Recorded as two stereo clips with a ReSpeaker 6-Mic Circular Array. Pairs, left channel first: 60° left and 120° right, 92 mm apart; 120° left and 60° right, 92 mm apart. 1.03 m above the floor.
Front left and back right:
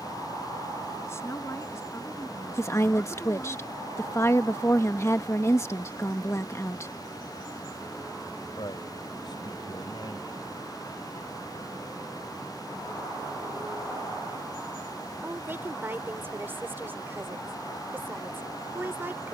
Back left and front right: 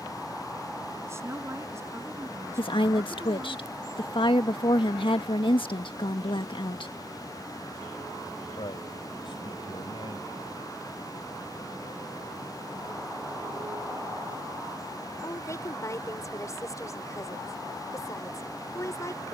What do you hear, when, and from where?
1.1 s a woman speaking: straight ahead
2.6 s a woman speaking: 115° left
8.6 s a man speaking: 95° left
15.2 s a woman speaking: 175° left